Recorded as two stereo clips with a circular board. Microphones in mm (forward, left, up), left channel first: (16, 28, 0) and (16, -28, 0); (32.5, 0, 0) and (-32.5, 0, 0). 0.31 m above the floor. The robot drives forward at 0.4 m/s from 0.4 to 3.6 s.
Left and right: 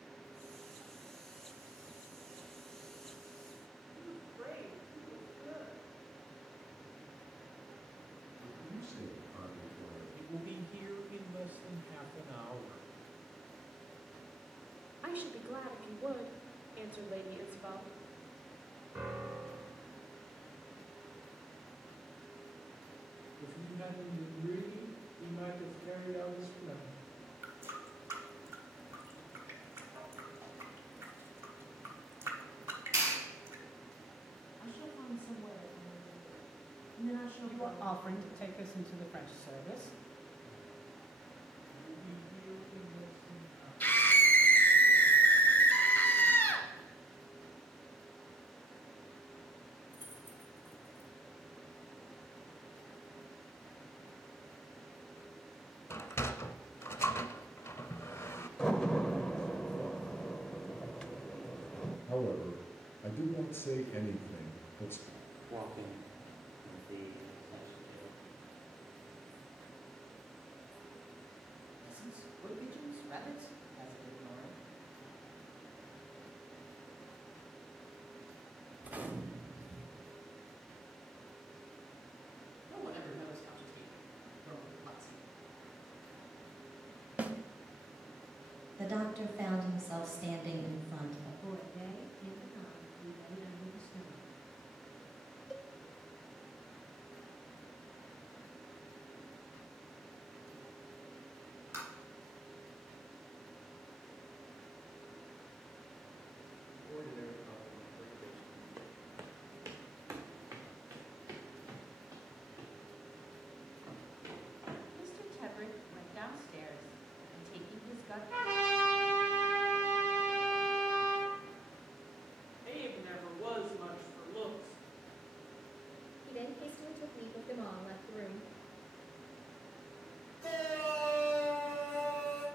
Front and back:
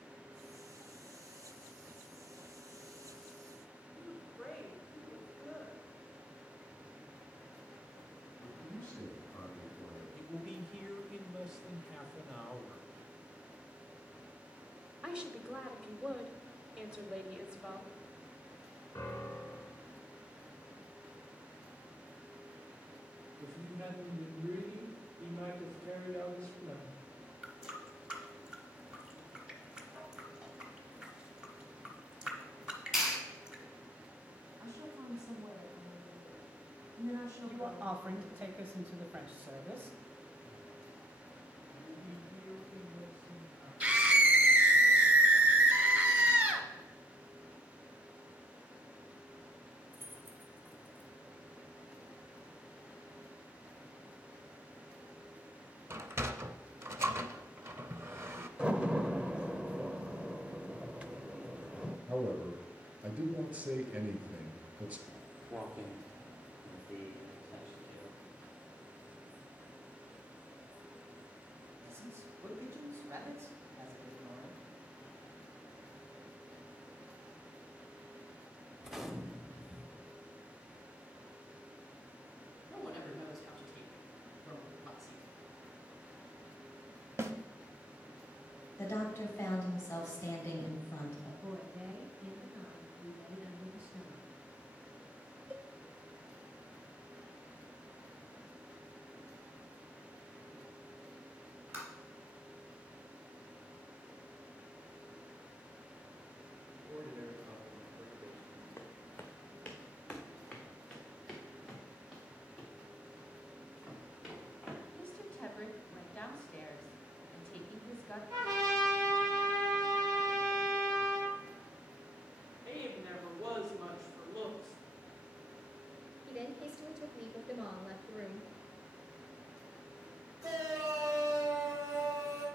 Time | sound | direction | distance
4.0 | a woman speaking | 85° right | 1.5 m
8.4 | a man speaking | 65° right | 3 m
10.1 | a man speaking | 105° right | 1.1 m
15.0 | a woman speaking | 115° right | 1.2 m
18.9 | a piano | 50° right | 1.4 m
23.4 | a woman speaking | 150° right | 5 m
27.4 | a running tap | 105° right | 1.1 m
32.9 | a clap | 95° right | 1.9 m
34.6 | a woman speaking | 150° left | 2.5 m
37.5 | a man speaking | 150° left | 1.2 m
41.7 | a man speaking | 120° right | 2.5 m
43.8 | a scream | 130° left | 1.2 m
49.9 | keys jangling | 130° right | 1.3 m
55.9 | a sliding door | 130° left | 0.5 m
58.6 | a door slam | 145° left | 0.6 m
62.1 | a man speaking | 125° left | 1.4 m
65.1 | footsteps | 95° right | 0.9 m
71.8 | a man speaking | 145° right | 2.0 m
78.8 | a gunshot | 100° right | 0.6 m
82.7 | a woman speaking | 90° right | 3 m
87.2 | a snare drum | 145° right | 0.7 m
88.8 | a woman speaking | 55° right | 2.5 m
91.4 | a woman speaking | 140° left | 1.6 m
95.5 | a cowbell | 170° right | 0.9 m
101.7 | tapping | 120° right | 2.5 m
106.8 | a man speaking | 175° right | 3.5 m
108.8 | footsteps | 55° right | 1.1 m
114.9 | a woman speaking | 40° right | 1.4 m
118.3 | a trumpet | 155° right | 2.5 m
122.6 | a woman speaking | 160° right | 4 m
126.3 | a woman speaking | 120° left | 1.6 m
130.4 | a shout | 160° left | 3 m